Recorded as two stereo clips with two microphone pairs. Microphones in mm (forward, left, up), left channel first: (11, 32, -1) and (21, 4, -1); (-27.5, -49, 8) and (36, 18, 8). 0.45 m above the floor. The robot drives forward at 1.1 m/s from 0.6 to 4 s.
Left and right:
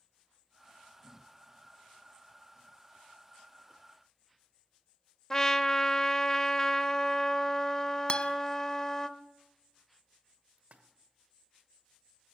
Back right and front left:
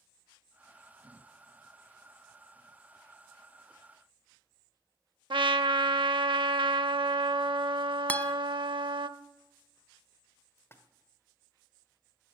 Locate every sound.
5.3 s a trumpet: 40° left, 0.7 m
8.1 s a guitar: 155° left, 0.8 m
10.6 s a splash: 80° right, 1.6 m